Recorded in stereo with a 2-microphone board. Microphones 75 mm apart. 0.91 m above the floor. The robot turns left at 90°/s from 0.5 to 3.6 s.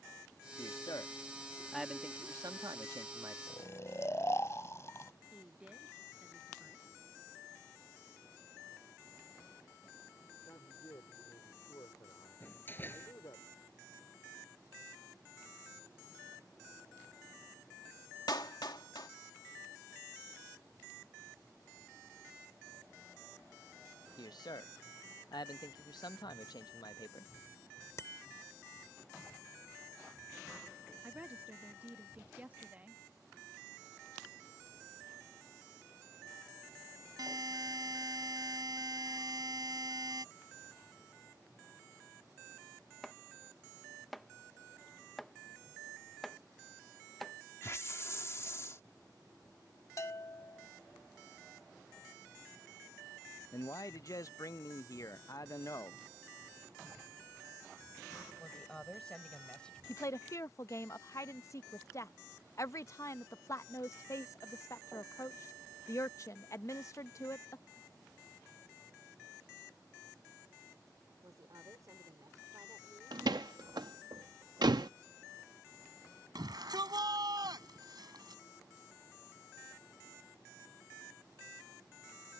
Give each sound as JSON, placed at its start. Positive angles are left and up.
{"t": 0.6, "sound": "a man speaking", "azimuth_deg": 105}
{"t": 3.5, "sound": "snoring", "side_deg": 50}
{"t": 5.3, "sound": "a woman speaking", "side_deg": -15}
{"t": 10.4, "sound": "a man speaking", "side_deg": 55}
{"t": 12.4, "sound": "a door slam", "side_deg": 30}
{"t": 18.3, "sound": "a clap", "side_deg": 70}
{"t": 24.2, "sound": "a man speaking", "side_deg": 70}
{"t": 28.0, "sound": "a bicycle bell", "side_deg": 40}
{"t": 31.0, "sound": "a woman speaking", "side_deg": -25}
{"t": 37.2, "sound": "a buzzer", "side_deg": -65}
{"t": 43.0, "sound": "chopping", "side_deg": 0}
{"t": 47.6, "sound": "a hiss", "side_deg": 40}
{"t": 50.0, "sound": "a bell", "side_deg": 45}
{"t": 53.5, "sound": "a man speaking", "side_deg": 50}
{"t": 58.4, "sound": "a woman speaking", "side_deg": 10}
{"t": 59.9, "sound": "a woman speaking", "side_deg": 45}
{"t": 71.2, "sound": "a woman speaking", "side_deg": -55}
{"t": 73.1, "sound": "a door slam", "side_deg": -70}
{"t": 76.3, "sound": "a shout", "side_deg": -70}